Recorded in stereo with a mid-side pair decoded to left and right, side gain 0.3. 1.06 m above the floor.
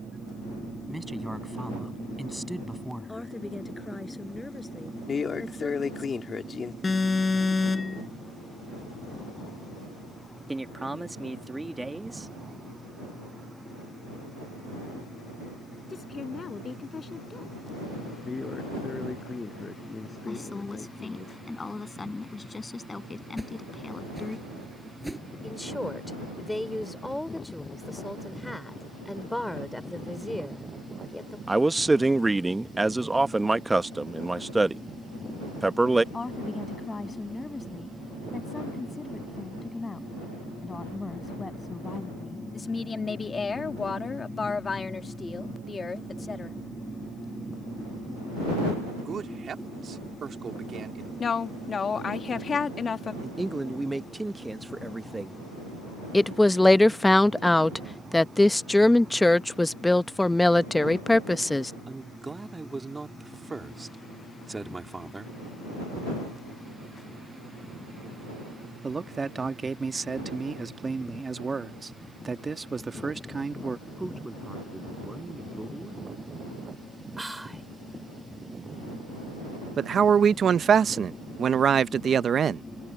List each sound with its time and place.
0.9 s a woman speaking: 5° right
3.1 s a woman speaking: 30° left
5.1 s a man speaking: 60° left
6.8 s an alarm: 40° left
10.5 s a man speaking: 20° right
15.9 s a woman speaking: 55° left
18.2 s a man speaking: 40° left
20.3 s a woman speaking: 40° left
23.4 s a whoosh: 5° right
25.4 s a woman speaking: 15° left
31.5 s a man speaking: 20° right
36.1 s a woman speaking: 40° left
42.5 s a woman speaking: 50° left
49.0 s a man speaking: 70° right
51.2 s a woman speaking: 60° left
53.2 s a man speaking: 20° right
56.1 s a woman speaking: 20° left
61.9 s a man speaking: 30° right
68.8 s a man speaking: 40° right
73.9 s a man speaking: 20° right
77.2 s whispering: 15° right
79.8 s a man speaking: 70° right